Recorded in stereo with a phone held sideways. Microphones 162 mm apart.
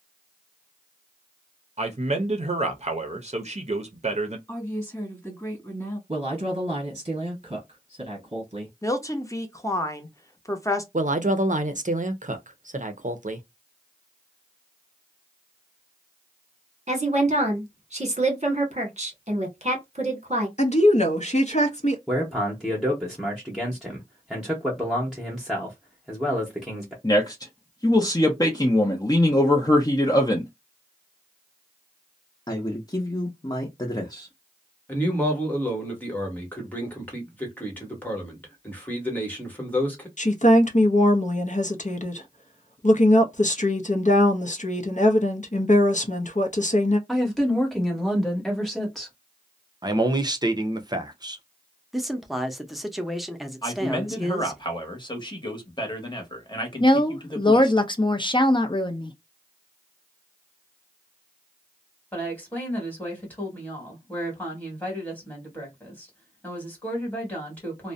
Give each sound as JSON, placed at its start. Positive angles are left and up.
{"t": 1.8, "sound": "a man speaking", "side_deg": -45, "distance_m": 0.5}
{"t": 4.5, "sound": "a woman speaking", "side_deg": 20, "distance_m": 1.7}
{"t": 6.1, "sound": "a woman speaking", "side_deg": -45, "distance_m": 1.4}
{"t": 8.8, "sound": "a woman speaking", "side_deg": 20, "distance_m": 0.7}
{"t": 10.9, "sound": "a woman speaking", "side_deg": -55, "distance_m": 0.5}
{"t": 16.9, "sound": "a woman speaking", "side_deg": -50, "distance_m": 1.2}
{"t": 20.6, "sound": "a woman speaking", "side_deg": 50, "distance_m": 0.7}
{"t": 22.1, "sound": "a man speaking", "side_deg": -5, "distance_m": 0.8}
{"t": 27.0, "sound": "a man speaking", "side_deg": 25, "distance_m": 0.5}
{"t": 32.5, "sound": "a man speaking", "side_deg": 30, "distance_m": 0.6}
{"t": 34.9, "sound": "a man speaking", "side_deg": 10, "distance_m": 1.3}
{"t": 40.2, "sound": "a woman speaking", "side_deg": 55, "distance_m": 0.6}
{"t": 47.1, "sound": "a woman speaking", "side_deg": 0, "distance_m": 1.3}
{"t": 49.8, "sound": "a man speaking", "side_deg": -25, "distance_m": 0.6}
{"t": 51.9, "sound": "a man speaking", "side_deg": 0, "distance_m": 0.6}
{"t": 53.6, "sound": "a man speaking", "side_deg": 30, "distance_m": 1.0}
{"t": 56.8, "sound": "a woman speaking", "side_deg": 30, "distance_m": 0.5}
{"t": 62.1, "sound": "a woman speaking", "side_deg": 10, "distance_m": 1.5}